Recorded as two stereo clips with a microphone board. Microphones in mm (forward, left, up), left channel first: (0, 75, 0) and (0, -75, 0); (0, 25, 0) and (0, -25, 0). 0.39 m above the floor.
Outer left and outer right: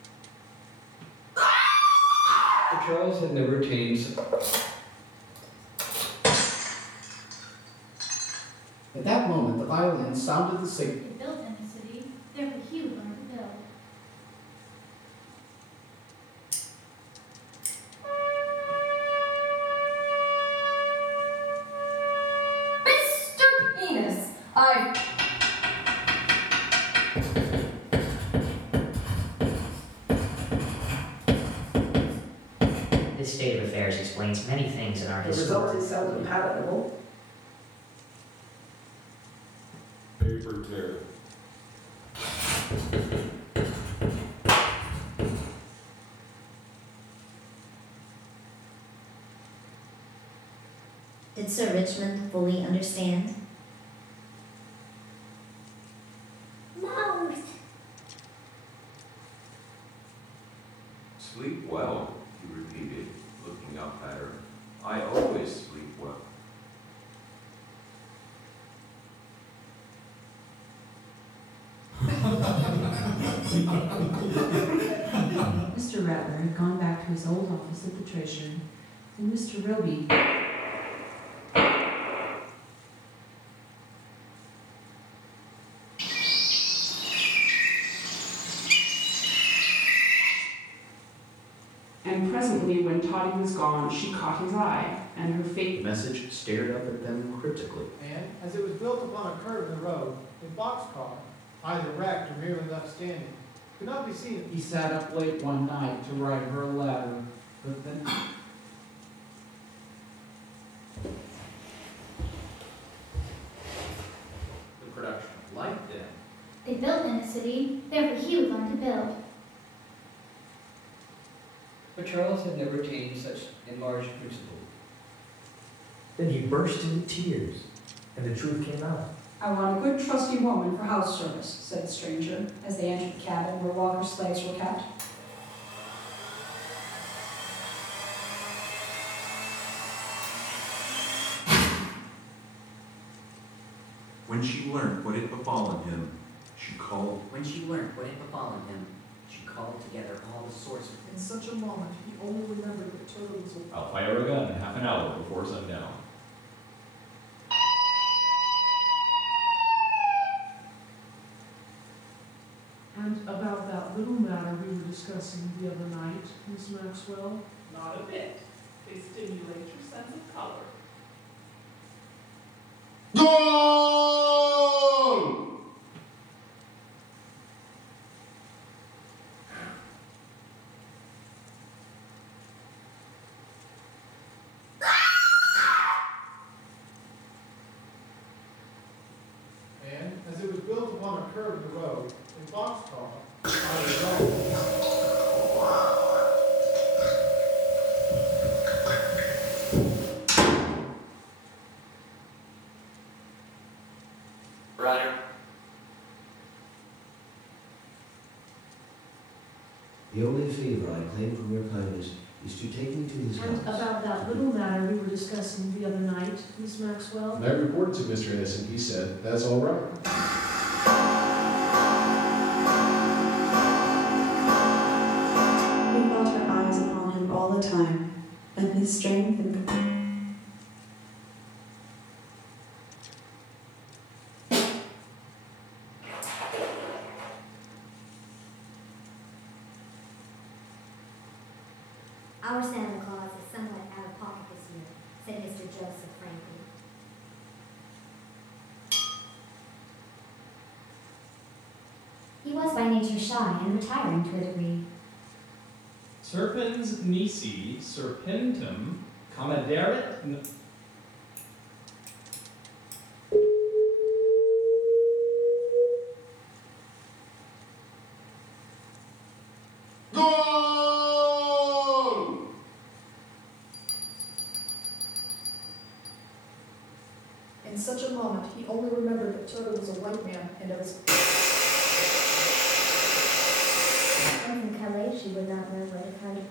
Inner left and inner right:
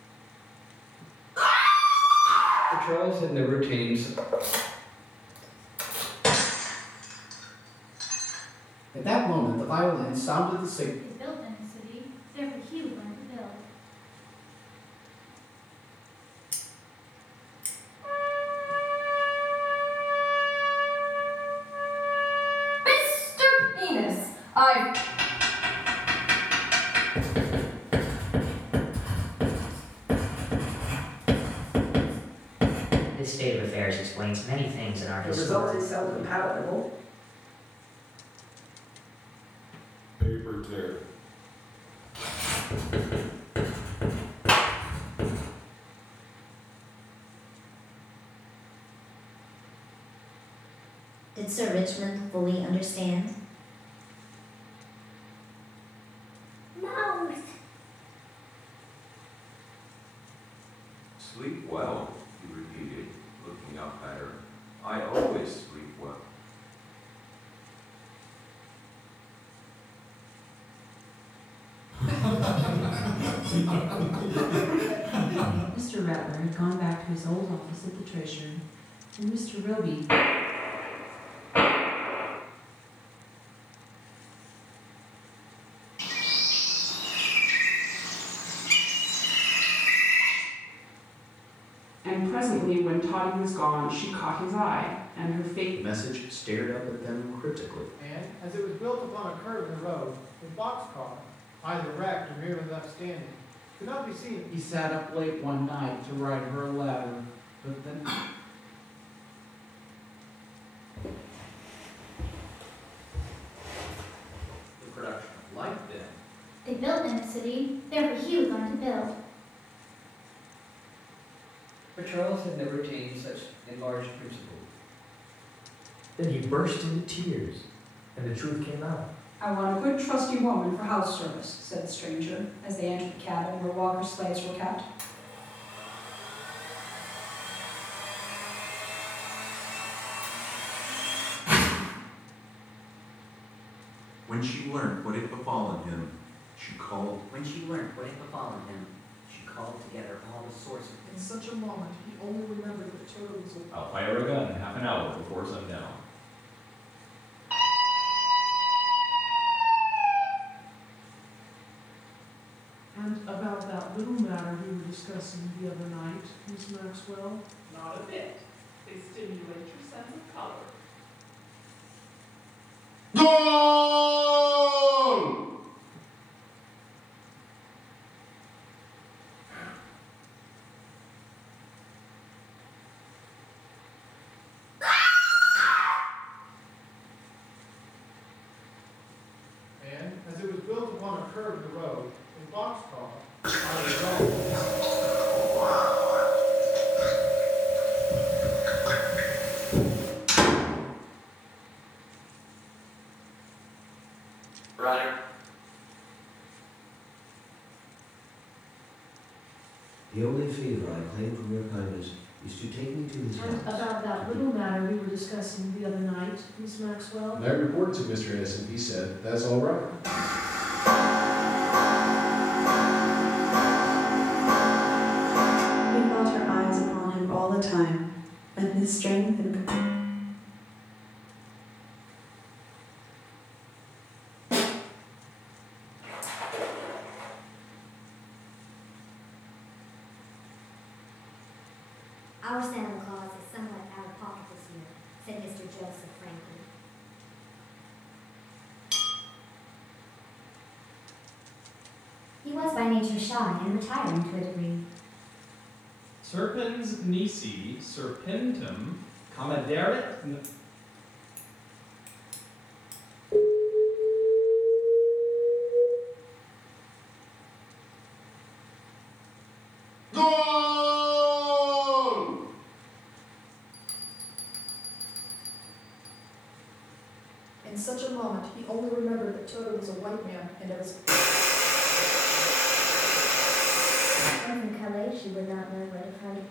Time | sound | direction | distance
1.4 | a scream | 30° right (ahead or behind) | 1.9 m
2.7 | a man speaking | 30° left (ahead or behind) | 1.2 m
4.2 | keys jangling | 30° right (ahead or behind) | 0.5 m
6.2 | breaking glass | 10° left (ahead or behind) | 0.7 m
8.9 | a man speaking | 50° left (ahead or behind) | 1.1 m
11.0 | a woman speaking | 35° right (ahead or behind) | 1.7 m
16.5 | scissors | 35° left (ahead or behind) | 0.5 m
18.0 | a trumpet | 65° right (ahead or behind) | 1.0 m
22.9 | a shout | 50° right (ahead or behind) | 2.0 m
24.9 | ticking | 35° right (ahead or behind) | 1.7 m
27.1 | writing | 40° right (ahead or behind) | 1.2 m
33.1 | a man speaking | 25° right (ahead or behind) | 1.7 m
35.2 | a woman speaking | 15° right (ahead or behind) | 1.5 m
40.2 | tearing paper | 10° left (ahead or behind) | 0.7 m
42.7 | writing | 60° left (ahead or behind) | 1.0 m
44.5 | a clap | 15° left (ahead or behind) | 1.4 m
51.4 | a woman speaking | 20° right (ahead or behind) | 1.1 m
56.8 | a child speaking | 30° left (ahead or behind) | 0.5 m
61.2 | a man speaking | 5° left (ahead or behind) | 1.1 m
65.1 | a whoosh | 30° left (ahead or behind) | 0.7 m
71.9 | laughter | 15° right (ahead or behind) | 0.8 m
75.7 | a woman speaking | 20° left (ahead or behind) | 1.2 m
80.1 | a gunshot | 45° left (ahead or behind) | 1.0 m
86.0 | a bird | 75° left (ahead or behind) | 0.5 m
92.0 | a woman speaking | 25° right (ahead or behind) | 1.7 m
95.8 | a man speaking | 10° right (ahead or behind) | 0.8 m
98.0 | a man speaking | 20° left (ahead or behind) | 1.1 m
104.5 | a woman speaking | 20° right (ahead or behind) | 1.3 m
108.0 | a cough | 30° right (ahead or behind) | 1.7 m
111.0 | footsteps | 35° left (ahead or behind) | 0.7 m
114.8 | a man speaking | centre (ahead or behind) | 1.2 m
116.7 | a woman speaking | 20° left (ahead or behind) | 1.5 m
122.0 | a man speaking | 55° right (ahead or behind) | 1.6 m
126.2 | a man speaking | 20° right (ahead or behind) | 0.8 m
129.4 | a woman speaking | 30° left (ahead or behind) | 1.4 m
135.0 | a blender | 25° right (ahead or behind) | 1.3 m
141.5 | a whoosh | 45° right (ahead or behind) | 0.9 m
144.3 | a man speaking | 20° right (ahead or behind) | 0.8 m
147.3 | a man speaking | 30° left (ahead or behind) | 1.1 m
151.0 | a woman speaking | 20° right (ahead or behind) | 0.9 m
153.7 | a man speaking | 40° right (ahead or behind) | 1.0 m
157.5 | a scream | 40° right (ahead or behind) | 2.0 m
162.9 | a woman speaking | 15° left (ahead or behind) | 0.8 m
167.7 | a woman speaking | 20° right (ahead or behind) | 1.5 m
173.1 | a shout | 45° right (ahead or behind) | 1.7 m
179.5 | whispering | 5° left (ahead or behind) | 1.6 m
184.8 | a scream | 20° right (ahead or behind) | 0.8 m
189.8 | a man speaking | 40° right (ahead or behind) | 1.6 m
193.4 | chewing | 35° left (ahead or behind) | 1.0 m
200.3 | a door slam | 15° right (ahead or behind) | 0.6 m
204.8 | a man speaking | 30° right (ahead or behind) | 1.6 m
210.1 | a man speaking | 45° right (ahead or behind) | 2.0 m
213.4 | a woman speaking | 30° left (ahead or behind) | 1.0 m
217.3 | a man speaking | 15° right (ahead or behind) | 1.4 m
220.0 | a chime | 80° right | 1.6 m
225.9 | a woman speaking | 40° left (ahead or behind) | 1.2 m
229.7 | dishes clattering | 45° right (ahead or behind) | 1.5 m
234.5 | a snare drum | 55° right (ahead or behind) | 1.3 m
236.0 | a splash | 65° right (ahead or behind) | 1.2 m
242.4 | a woman speaking | 10° right (ahead or behind) | 0.8 m
248.9 | a bell | 15° right (ahead or behind) | 0.8 m
252.4 | a woman speaking | 30° left (ahead or behind) | 1.0 m
256.2 | a man speaking | 30° left (ahead or behind) | 0.9 m
260.4 | scissors | 20° right (ahead or behind) | 0.6 m
263.3 | an alarm | 35° right (ahead or behind) | 1.8 m
270.1 | a shout | 5° right (ahead or behind) | 1.4 m
273.7 | a bell | 55° left (ahead or behind) | 0.6 m
277.6 | a woman speaking | 5° left (ahead or behind) | 1.1 m
281.1 | a buzzer | 70° right (ahead or behind) | 1.0 m
284.4 | a woman speaking | 20° right (ahead or behind) | 1.0 m